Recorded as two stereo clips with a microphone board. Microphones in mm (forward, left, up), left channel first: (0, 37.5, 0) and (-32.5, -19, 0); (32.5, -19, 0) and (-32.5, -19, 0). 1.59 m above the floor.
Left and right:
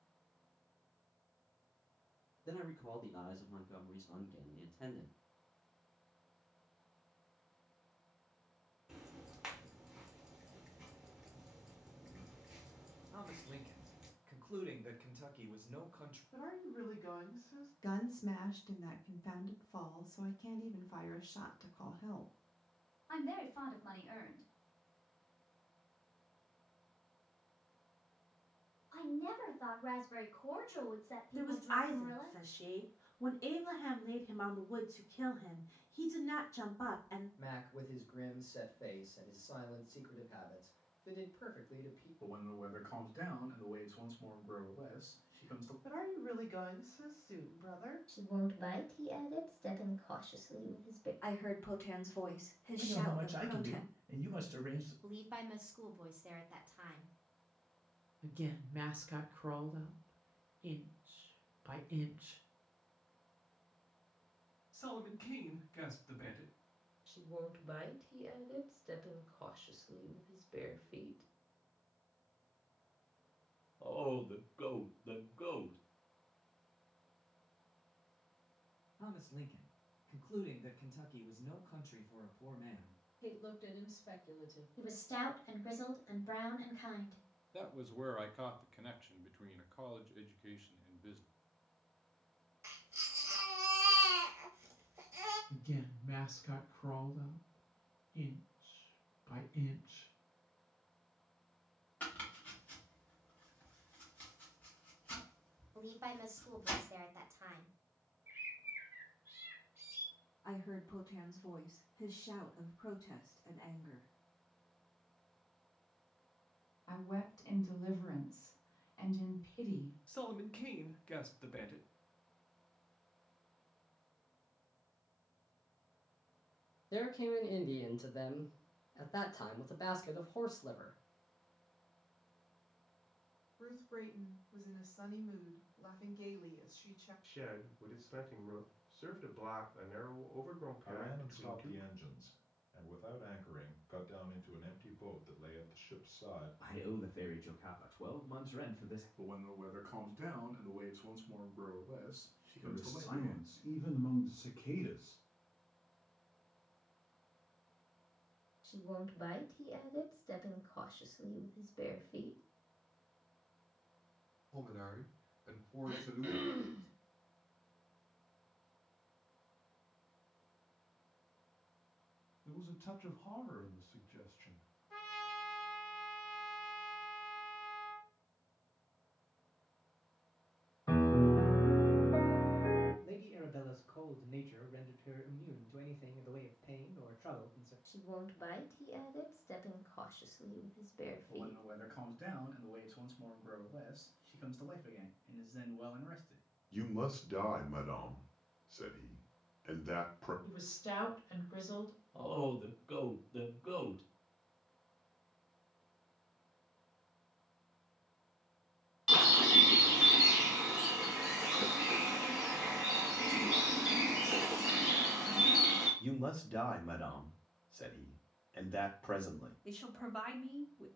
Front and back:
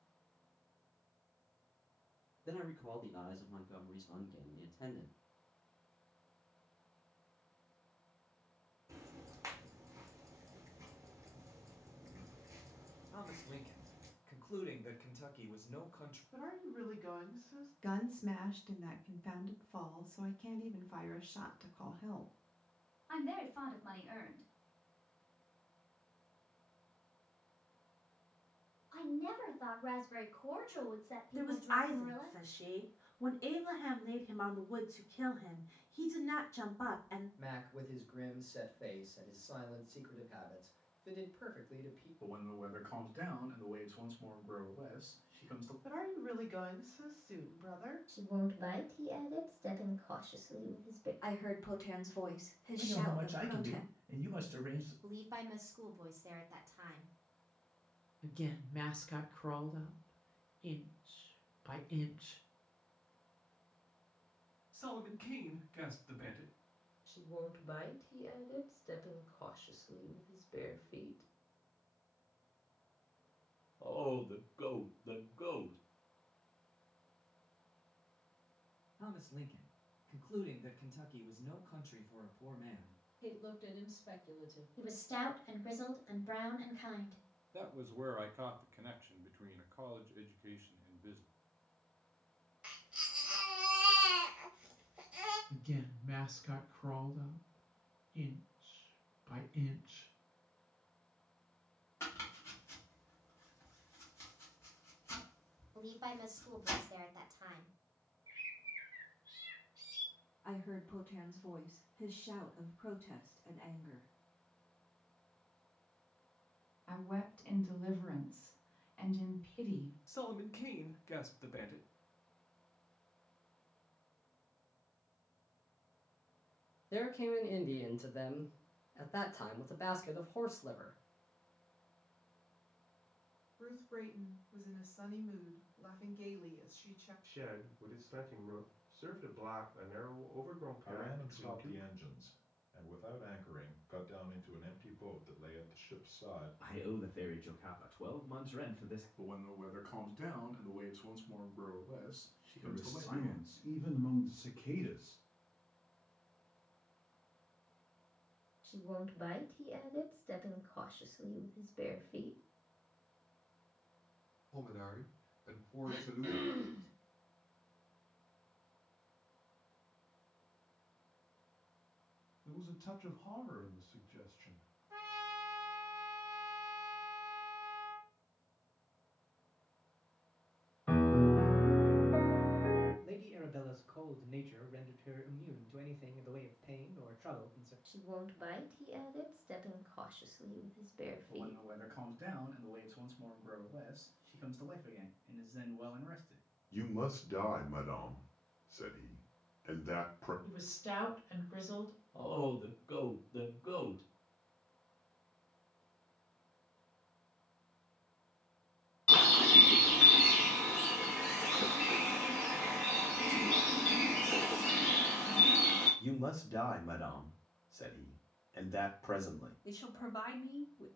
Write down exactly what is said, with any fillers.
Then I recalled the eyes of Montgomery's uncanny attendant. Thomas Lincoln, concluding that Kentucky was no country. But are you really going, sis? Gun smashed in that confounded fall, so I can't even fire a shot to call help. I'm very fond of money earned. I never thought raspberry cordial would set people drunk, Marilla. There was Isaac, says she. When Abraham laid him on the wood to kill him, he did not jump up and... Mac, with his grim, set face and his silent, secretive habits, fitted perfectly to Pete. But when the weather calms down and the waves once more grow less, she comes to... But are you really going so soon, brother? She won't bite, he added, stepping cautiously with his big... I heard Potane's voice, his I shout know how much of I protest. Can do, and you must arrange... Believed by Miss Schoolboys there at that time. Again, Mascot crawled up, inch by inch. Sullivan Kane, gasped the bandit. She won't bite, he added, stepping cautiously with his bare feet. Oh, the goat, the goat. Thomas Lincoln, concluding that Kentucky was no country for a poor man. Kate looked at him speculatively. He was stout and grizzled and brown and kind. That was where I caught the connection between a college education and business. Again, Mascot crawled up, inch by inch. Believed by Miss Schoolboys there at that time. I heard Potane's voice, his shout of protest and anger. I wept in deliverance and in pity. Solomon Kane, gasped the bandit. There came an Indian to them at that time with a basket of horse liver. Ruth Brayton was in a sunny mood, laughing gaily as she checked. Shed, with its slanting roof, served to block a narrow, overgrown path. I ran and stopped the engines, and without anchoring, got down into an empty boat that lay at the ship's side. I owe the ferry Jocapa twelve months' rent for this. But when the weather calms down and the waves once more grow less, she comes to life. There is silence, even among the cicadas. She won't bite, he added, stepping cautiously with his bare feet. Pulmonary and poured solution. There was a touch of horror in the suggestion. Lady Arabella's cold nature rendered her immune to anything in the way of pain or trouble concerned. She won't bite, he added, stepping cautiously with his bare feet. But when the weather calms down and the waves once more grow less, she comes to life again, and is then well and rested. You must die, madame, said he, and that pre- He was stout and grizzled. Oh, the goat, the goat. You must die, madame, said he, and that presently. They shall provide me with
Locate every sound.
2.5 s a man speaking: 65° left, 1.1 m; by 5.2 s 30° right, 0.8 m
8.9 s ticking: 160° left, 0.8 m
13.1 s a man speaking: 55° right, 0.7 m
16.3 s a woman speaking: 90° left, 0.8 m
17.8 s a woman speaking: 75° left, 0.8 m
23.1 s a woman speaking: 70° left, 1.5 m
28.9 s a woman speaking: 25° left, 1.3 m
31.4 s a woman speaking: 35° left, 1.2 m
37.4 s a man speaking: 85° left, 1.2 m
42.2 s a man speaking: 70° left, 1.5 m
45.8 s a woman speaking: 90° left, 1.4 m
48.1 s a woman speaking: 130° left, 1.0 m
51.2 s a woman speaking: 15° left, 1.0 m
52.8 s a man speaking: 135° right, 0.6 m
55.0 s a woman speaking: straight behind, 0.5 m
58.2 s a woman speaking: 65° right, 0.7 m
64.7 s a man speaking: 70° left, 1.5 m
67.1 s a woman speaking: 40° right, 0.9 m
73.8 s a man speaking: 5° left, 0.7 m
79.0 s a man speaking: 35° left, 1.8 m
83.2 s a woman speaking: 30° left, 1.3 m
84.8 s a woman speaking: 35° left, 1.3 m
87.5 s a man speaking: 155° left, 0.5 m
92.6 s a baby crying: 110° right, 0.7 m
95.5 s a woman speaking: 90° left, 1.7 m
102.0 s chopping: 10° left, 1.0 m
105.8 s a woman speaking: 170° right, 0.7 m
108.3 s a bird: 170° right, 0.9 m
110.4 s a woman speaking: 55° left, 1.0 m
116.9 s a woman speaking: 70° left, 1.4 m
120.1 s a man speaking: 5° right, 0.5 m
126.9 s a man speaking: 45° left, 0.6 m
133.6 s a woman speaking: 55° left, 1.4 m
137.2 s a man speaking: 150° left, 0.7 m
140.8 s a man speaking: 40° left, 1.6 m
146.6 s a man speaking: 70° left, 0.9 m
149.2 s a man speaking: 70° right, 0.9 m
152.6 s a man speaking: 45° left, 1.0 m
158.6 s a woman speaking: 65° left, 1.1 m
164.5 s a man speaking: 30° right, 0.9 m
165.9 s throat clearing: 165° right, 0.9 m
172.4 s a man speaking: 10° left, 1.2 m
174.9 s a trumpet: 140° left, 0.9 m
180.9 s a piano: 60° left, 0.8 m
183.0 s a man speaking: 90° left, 1.4 m
187.8 s a woman speaking: 110° left, 0.7 m
191.3 s a man speaking: 140° left, 0.9 m
196.7 s a man speaking: 20° right, 0.7 m
200.4 s a woman speaking: 45° left, 1.5 m
202.1 s a man speaking: 25° right, 0.9 m
209.1 s a bird: 30° right, 1.7 m
216.0 s a man speaking: 5° right, 0.7 m
219.7 s a woman speaking: 20° right, 0.7 m